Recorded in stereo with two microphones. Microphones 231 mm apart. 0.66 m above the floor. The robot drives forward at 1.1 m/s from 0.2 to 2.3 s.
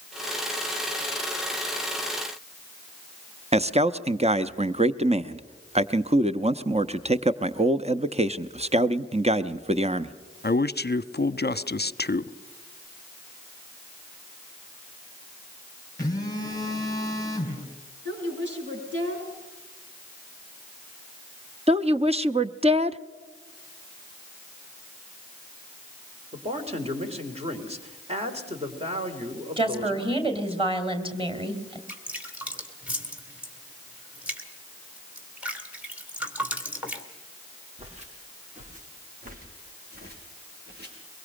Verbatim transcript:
As scouts and guides were in great demand, I concluded once more to take up my old avocation of scouting and guiding for the Army. I wish to do full justice, too. Don't you wish you were dead? Don't you wish you were dead? The bartender mixing drinks adds to the value of Jesper those... handed his violin to Mary.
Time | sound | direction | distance
3.5 | a man speaking | 30° right (ahead or behind) | 0.6 m
10.4 | a man speaking | 45° left (ahead or behind) | 0.7 m
16.0 | a phone buzzing | 15° left (ahead or behind) | 4 m
18.1 | a woman speaking | 55° right (ahead or behind) | 7.5 m
21.7 | a woman speaking | 25° right (ahead or behind) | 0.8 m
26.3 | a man speaking | 25° right (ahead or behind) | 3 m
29.6 | a woman speaking | 20° right (ahead or behind) | 3 m
31.9 | dripping | 5° right (ahead or behind) | 2.5 m
37.8 | footsteps | 30° right (ahead or behind) | 5 m